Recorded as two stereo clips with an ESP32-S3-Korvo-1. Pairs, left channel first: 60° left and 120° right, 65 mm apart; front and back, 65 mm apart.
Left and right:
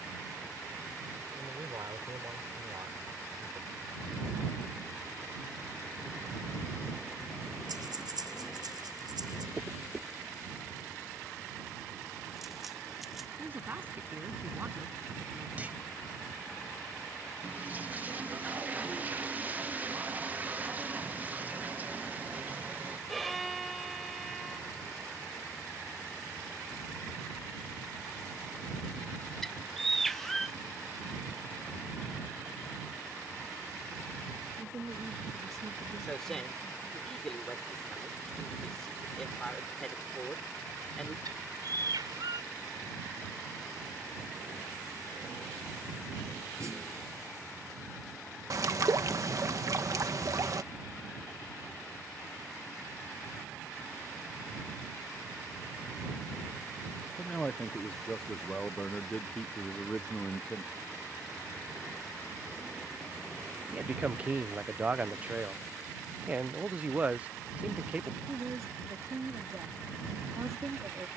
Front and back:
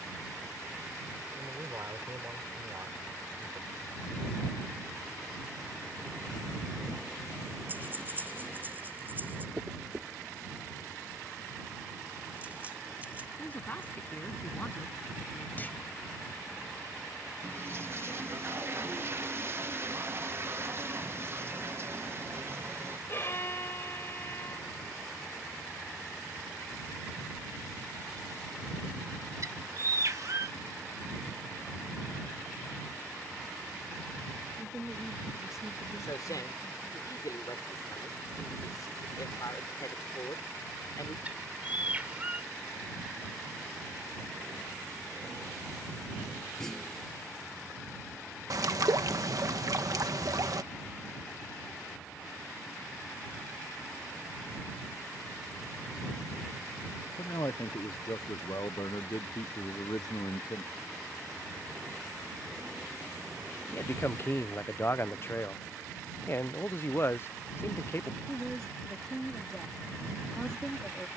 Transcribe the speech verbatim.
Nhưng bên ngoài kia bên ngoài there's a basket there if you want it. So then, you easily rest this money in this empire headed forward, and we But now I think it was just as well Bernard did keep to his original intent. He had become keen, like a dog on the trail. And, old as he was, seemed incapable. He was the king of death, husband of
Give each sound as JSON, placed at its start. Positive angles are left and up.
{"t": 1.4, "sound": "a man speaking", "azimuth_deg": -140}
{"t": 7.7, "sound": "breathing", "azimuth_deg": -120}
{"t": 9.6, "sound": "a dropped coin", "azimuth_deg": 155}
{"t": 13.4, "sound": "a woman speaking", "azimuth_deg": -60}
{"t": 15.6, "sound": "a clunk", "azimuth_deg": -55}
{"t": 17.4, "sound": "a toilet flushing", "azimuth_deg": -170}
{"t": 23.1, "sound": "a violin", "azimuth_deg": -25}
{"t": 29.4, "sound": "a bird", "azimuth_deg": 145}
{"t": 34.6, "sound": "a woman speaking", "azimuth_deg": -95}
{"t": 36.1, "sound": "a man speaking", "azimuth_deg": -25}
{"t": 41.2, "sound": "a bird", "azimuth_deg": -110}
{"t": 46.6, "sound": "a clunk", "azimuth_deg": -80}
{"t": 48.5, "sound": "a bird", "azimuth_deg": -155}
{"t": 57.2, "sound": "a man speaking", "azimuth_deg": -15}
{"t": 63.7, "sound": "a man speaking", "azimuth_deg": -50}
{"t": 68.3, "sound": "a woman speaking", "azimuth_deg": -80}